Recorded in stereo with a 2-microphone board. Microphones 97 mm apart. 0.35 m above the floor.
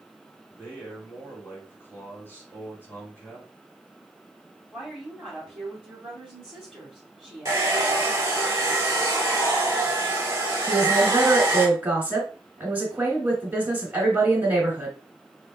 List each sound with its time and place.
0.5 s a man speaking: 20° left (ahead or behind), 3 m
4.7 s a woman speaking: centre (ahead or behind), 2.5 m
7.5 s a hair dryer: 30° right (ahead or behind), 2.5 m
10.7 s a woman speaking: 20° right (ahead or behind), 2.5 m